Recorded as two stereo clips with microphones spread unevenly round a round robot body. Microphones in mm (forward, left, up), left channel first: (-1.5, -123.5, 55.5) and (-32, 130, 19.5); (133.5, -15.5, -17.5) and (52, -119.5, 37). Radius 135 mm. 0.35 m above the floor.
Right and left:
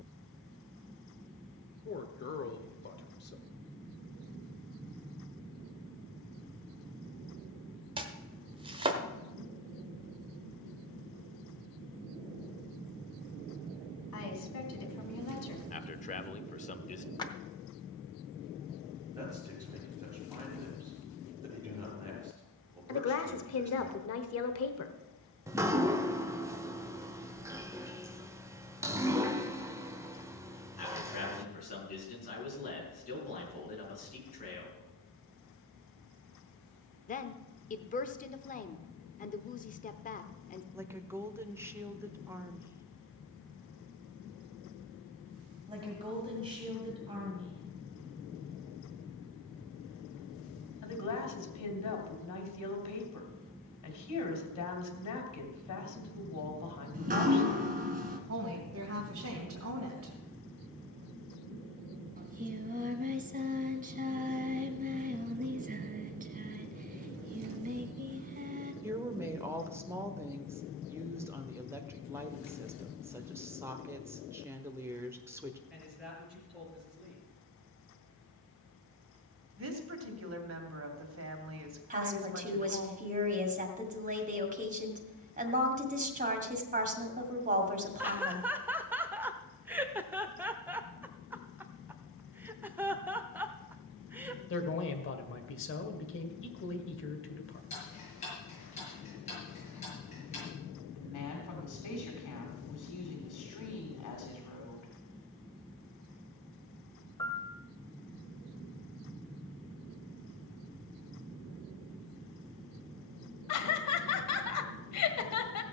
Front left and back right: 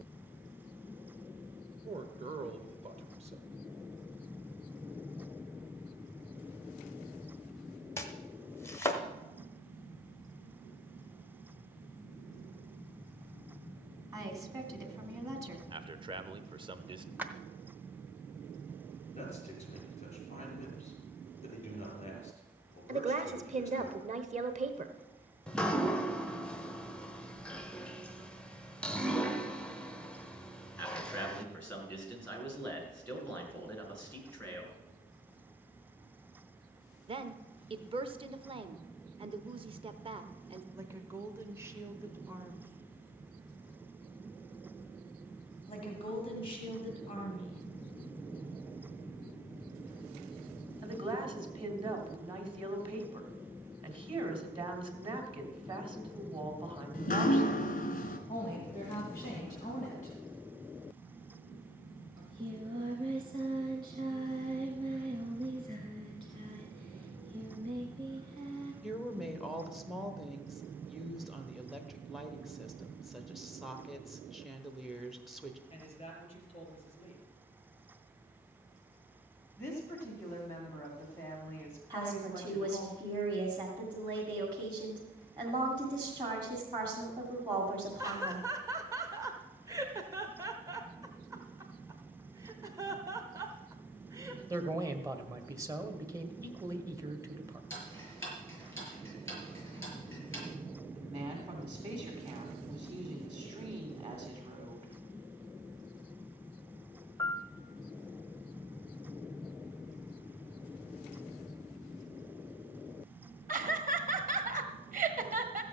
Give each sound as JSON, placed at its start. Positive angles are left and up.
{"t": 1.9, "sound": "a man speaking", "azimuth_deg": -95, "distance_m": 1.2}
{"t": 8.0, "sound": "chopping", "azimuth_deg": 50, "distance_m": 1.1}
{"t": 14.1, "sound": "a woman speaking", "azimuth_deg": -55, "distance_m": 3.0}
{"t": 15.7, "sound": "a man speaking", "azimuth_deg": -75, "distance_m": 0.8}
{"t": 17.2, "sound": "a clap", "azimuth_deg": -15, "distance_m": 0.9}
{"t": 19.1, "sound": "a man speaking", "azimuth_deg": 20, "distance_m": 6.5}
{"t": 22.9, "sound": "a woman speaking", "azimuth_deg": -85, "distance_m": 1.1}
{"t": 25.5, "sound": "dripping", "azimuth_deg": 45, "distance_m": 0.7}
{"t": 30.8, "sound": "a man speaking", "azimuth_deg": -20, "distance_m": 5.0}
{"t": 37.1, "sound": "a woman speaking", "azimuth_deg": -80, "distance_m": 0.8}
{"t": 40.7, "sound": "a woman speaking", "azimuth_deg": 120, "distance_m": 0.8}
{"t": 45.7, "sound": "a woman speaking", "azimuth_deg": 30, "distance_m": 2.0}
{"t": 50.8, "sound": "a woman speaking", "azimuth_deg": -65, "distance_m": 3.0}
{"t": 56.9, "sound": "dripping", "azimuth_deg": 35, "distance_m": 1.3}
{"t": 58.3, "sound": "a woman speaking", "azimuth_deg": 100, "distance_m": 2.0}
{"t": 62.2, "sound": "singing", "azimuth_deg": 155, "distance_m": 1.0}
{"t": 68.8, "sound": "a woman speaking", "azimuth_deg": 60, "distance_m": 1.2}
{"t": 75.7, "sound": "a man speaking", "azimuth_deg": 10, "distance_m": 6.0}
{"t": 79.6, "sound": "a woman speaking", "azimuth_deg": 110, "distance_m": 2.5}
{"t": 81.9, "sound": "a woman speaking", "azimuth_deg": 150, "distance_m": 2.0}
{"t": 88.0, "sound": "laughter", "azimuth_deg": 135, "distance_m": 0.9}
{"t": 94.5, "sound": "a man speaking", "azimuth_deg": -50, "distance_m": 1.8}
{"t": 97.7, "sound": "ticking", "azimuth_deg": -15, "distance_m": 6.5}
{"t": 101.0, "sound": "a woman speaking", "azimuth_deg": -70, "distance_m": 2.5}
{"t": 107.2, "sound": "a piano", "azimuth_deg": -5, "distance_m": 1.2}
{"t": 113.5, "sound": "laughter", "azimuth_deg": -100, "distance_m": 1.7}